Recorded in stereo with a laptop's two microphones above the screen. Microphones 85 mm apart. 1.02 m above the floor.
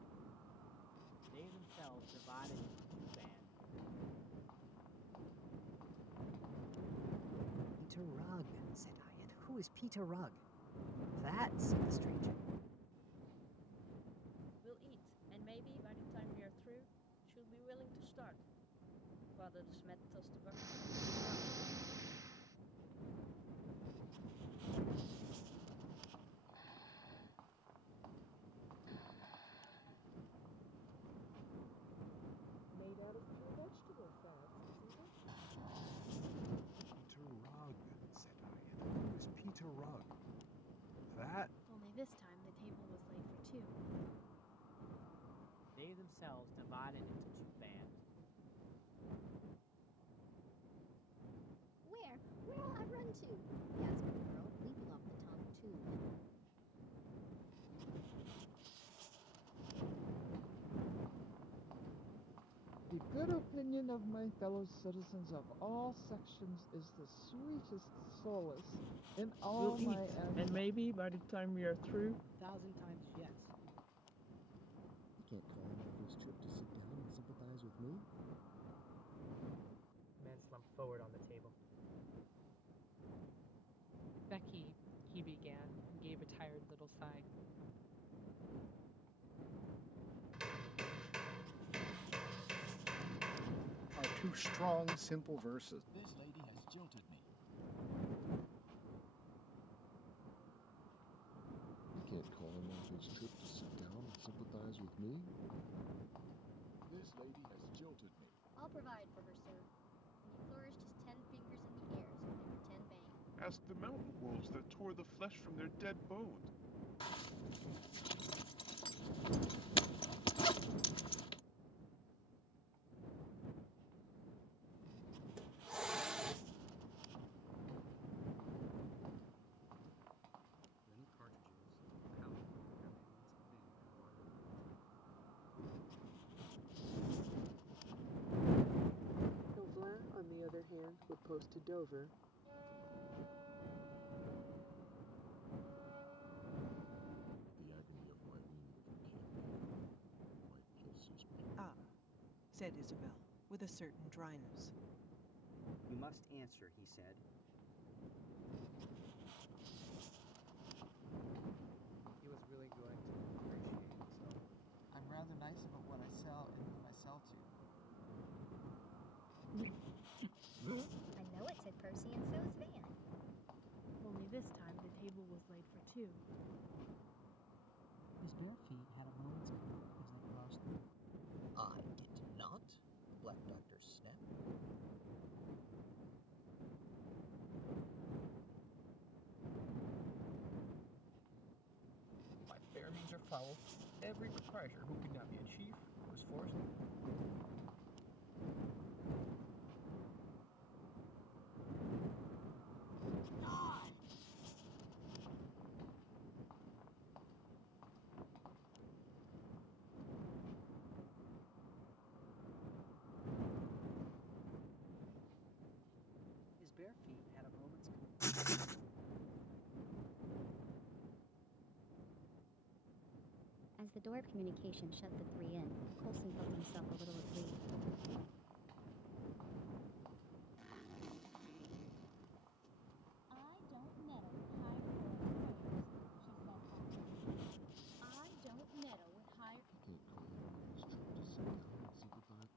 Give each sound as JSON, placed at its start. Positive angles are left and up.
{"t": 1.3, "sound": "a man speaking", "side_deg": 25}
{"t": 7.8, "sound": "a man speaking", "side_deg": -30}
{"t": 14.6, "sound": "a woman speaking", "side_deg": -5}
{"t": 20.5, "sound": "an explosion", "side_deg": -40}
{"t": 26.5, "sound": "dishes clattering", "side_deg": 45}
{"t": 32.7, "sound": "a woman speaking", "side_deg": 85}
{"t": 35.3, "sound": "a door slam", "side_deg": -55}
{"t": 37.0, "sound": "a man speaking", "side_deg": 30}
{"t": 41.7, "sound": "a woman speaking", "side_deg": 10}
{"t": 45.8, "sound": "a man speaking", "side_deg": 30}
{"t": 51.9, "sound": "a woman speaking", "side_deg": -35}
{"t": 62.9, "sound": "a woman speaking", "side_deg": 50}
{"t": 69.6, "sound": "a woman speaking", "side_deg": 10}
{"t": 72.2, "sound": "a man speaking", "side_deg": -20}
{"t": 75.2, "sound": "a man speaking", "side_deg": -75}
{"t": 80.2, "sound": "a man speaking", "side_deg": -20}
{"t": 84.3, "sound": "a woman speaking", "side_deg": -15}
{"t": 90.3, "sound": "hammering", "side_deg": -10}
{"t": 94.0, "sound": "a man speaking", "side_deg": 0}
{"t": 95.9, "sound": "a man speaking", "side_deg": 85}
{"t": 102.0, "sound": "a man speaking", "side_deg": 70}
{"t": 106.9, "sound": "a man speaking", "side_deg": -60}
{"t": 108.6, "sound": "a woman speaking", "side_deg": 5}
{"t": 113.4, "sound": "a man speaking", "side_deg": 5}
{"t": 117.0, "sound": "a zipper", "side_deg": 80}
{"t": 125.3, "sound": "a hiss", "side_deg": -5}
{"t": 130.9, "sound": "a man speaking", "side_deg": -5}
{"t": 139.6, "sound": "a woman speaking", "side_deg": -50}
{"t": 142.4, "sound": "a flute", "side_deg": -80}
{"t": 147.5, "sound": "a man speaking", "side_deg": -80}
{"t": 151.6, "sound": "a woman speaking", "side_deg": 0}
{"t": 155.9, "sound": "a man speaking", "side_deg": 35}
{"t": 162.2, "sound": "a man speaking", "side_deg": -35}
{"t": 164.9, "sound": "a woman speaking", "side_deg": 60}
{"t": 169.5, "sound": "a squeak", "side_deg": -65}
{"t": 171.2, "sound": "a woman speaking", "side_deg": -10}
{"t": 174.0, "sound": "a woman speaking", "side_deg": 20}
{"t": 178.2, "sound": "a man speaking", "side_deg": 80}
{"t": 181.6, "sound": "a man speaking", "side_deg": -80}
{"t": 192.5, "sound": "a man speaking", "side_deg": 25}
{"t": 203.4, "sound": "a shout", "side_deg": 45}
{"t": 216.6, "sound": "a man speaking", "side_deg": -10}
{"t": 218.2, "sound": "writing", "side_deg": 30}
{"t": 223.8, "sound": "a woman speaking", "side_deg": -20}
{"t": 230.6, "sound": "a zipper", "side_deg": 5}
{"t": 233.3, "sound": "a woman speaking", "side_deg": -65}
{"t": 238.0, "sound": "a woman speaking", "side_deg": -55}
{"t": 239.7, "sound": "a man speaking", "side_deg": 60}